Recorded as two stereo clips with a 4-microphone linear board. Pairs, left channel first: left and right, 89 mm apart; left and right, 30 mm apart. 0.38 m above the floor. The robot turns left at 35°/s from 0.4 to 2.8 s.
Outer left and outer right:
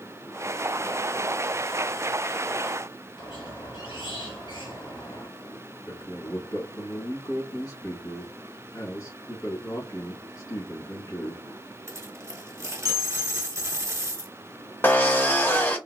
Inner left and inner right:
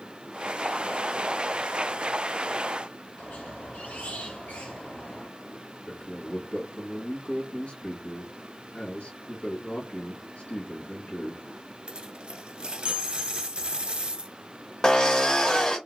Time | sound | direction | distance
3.2 | a squeak | 65° left (ahead or behind) | 2 m
5.9 | a man speaking | 60° left (ahead or behind) | 2.5 m
11.9 | a dropped coin | 35° right (ahead or behind) | 0.8 m
14.8 | a drill | 25° left (ahead or behind) | 1.3 m